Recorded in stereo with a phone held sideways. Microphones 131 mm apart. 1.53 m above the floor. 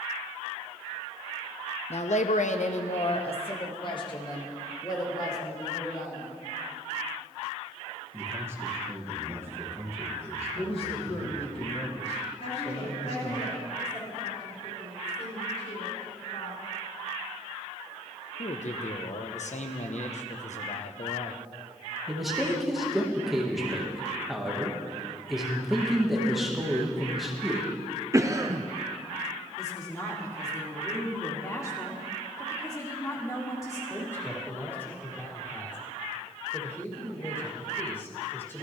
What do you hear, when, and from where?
1.9 s a woman speaking: 55° left (ahead or behind), 0.7 m; by 6.3 s 25° left (ahead or behind), 3.5 m
8.1 s a man speaking: 20° right (ahead or behind), 1.9 m
10.6 s a man speaking: 45° left (ahead or behind), 2.5 m
12.4 s a woman speaking: 65° left (ahead or behind), 5 m
18.4 s a man speaking: 65° left (ahead or behind), 0.9 m
22.1 s a man speaking: centre (ahead or behind), 1.5 m
28.1 s a cough: 25° right (ahead or behind), 0.6 m
29.6 s a woman speaking: 25° left (ahead or behind), 2.5 m
33.9 s a man speaking: 20° left (ahead or behind), 2 m